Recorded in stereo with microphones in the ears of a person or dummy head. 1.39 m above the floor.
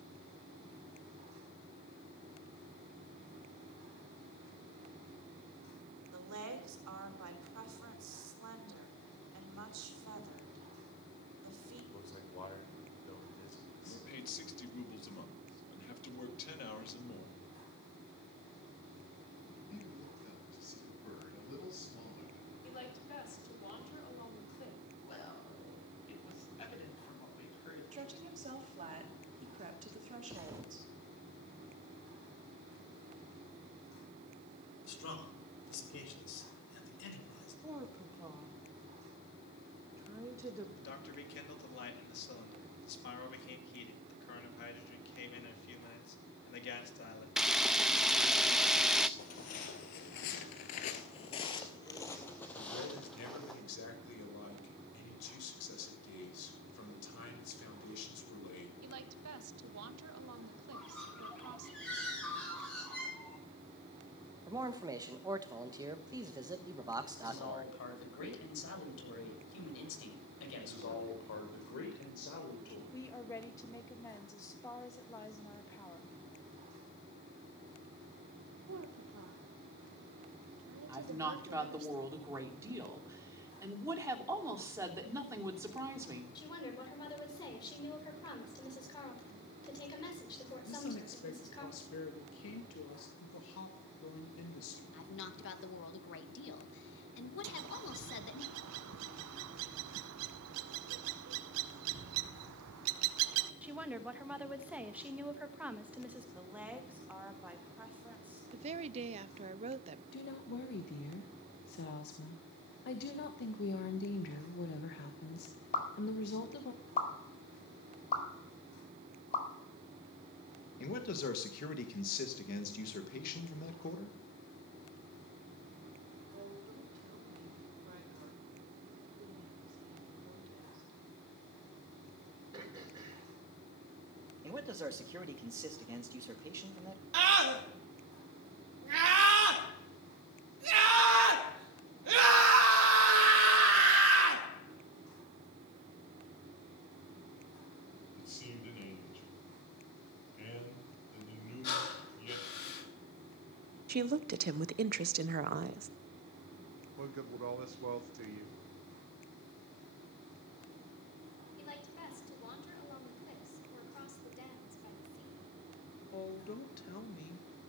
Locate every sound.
6.1 s a woman speaking: 85° right, 3.5 m
11.9 s a man speaking: 30° left (ahead or behind), 4 m
13.8 s a man speaking: 50° left (ahead or behind), 2.5 m
19.7 s a man speaking: 40° left (ahead or behind), 9 m
22.6 s a woman speaking: 40° left (ahead or behind), 4.5 m
25.0 s a man speaking: 30° left (ahead or behind), 8 m
27.9 s a woman speaking: 35° right (ahead or behind), 3 m
30.3 s a thud: 15° right (ahead or behind), 1.1 m
34.8 s a man speaking: 75° left (ahead or behind), 7.5 m
37.6 s a woman speaking: 10° right (ahead or behind), 1.9 m
40.8 s a man speaking: 55° left (ahead or behind), 3 m
47.4 s a camera shutter: 5° right (ahead or behind), 0.7 m
49.2 s footsteps: 40° left (ahead or behind), 2.5 m; by 53.5 s centre (ahead or behind), 4 m
52.5 s a man speaking: 80° left, 7 m
58.8 s a woman speaking: 80° right, 1.7 m
60.7 s a bird: 5° left (ahead or behind), 7 m
64.5 s a man speaking: 15° right (ahead or behind), 1.3 m
67.2 s a woman speaking: 75° left (ahead or behind), 7 m
70.6 s a woman speaking: 65° left (ahead or behind), 4.5 m
72.9 s a woman speaking: 15° left (ahead or behind), 1.6 m
78.7 s a woman speaking: 80° right, 1.3 m
80.9 s a woman speaking: 15° right (ahead or behind), 3 m
86.3 s a woman speaking: 25° left (ahead or behind), 6 m
90.7 s a woman speaking: 75° left (ahead or behind), 2.5 m
94.9 s a woman speaking: 60° left (ahead or behind), 2 m
97.4 s a bird: 70° right (ahead or behind), 0.8 m
103.6 s a woman speaking: 5° right (ahead or behind), 1.4 m
106.3 s a woman speaking: 5° right (ahead or behind), 2.5 m
108.5 s a woman speaking: 35° right (ahead or behind), 0.8 m
110.1 s a woman speaking: 55° left (ahead or behind), 1.4 m
115.7 s a pop: 40° left (ahead or behind), 4.5 m
120.8 s a man speaking: 45° left (ahead or behind), 1.7 m
126.3 s a woman speaking: 45° right (ahead or behind), 5.5 m
132.5 s throat clearing: 20° right (ahead or behind), 3.5 m
134.4 s a man speaking: 15° right (ahead or behind), 1.9 m
137.1 s a scream: 80° right, 2 m
148.2 s a man speaking: 40° left (ahead or behind), 8.5 m
151.6 s breathing: 50° left (ahead or behind), 3 m
153.9 s a woman speaking: 40° right (ahead or behind), 0.6 m
157.0 s a man speaking: 55° right (ahead or behind), 0.8 m
161.6 s a woman speaking: 40° left (ahead or behind), 4 m
166.1 s a woman speaking: 45° left (ahead or behind), 1.9 m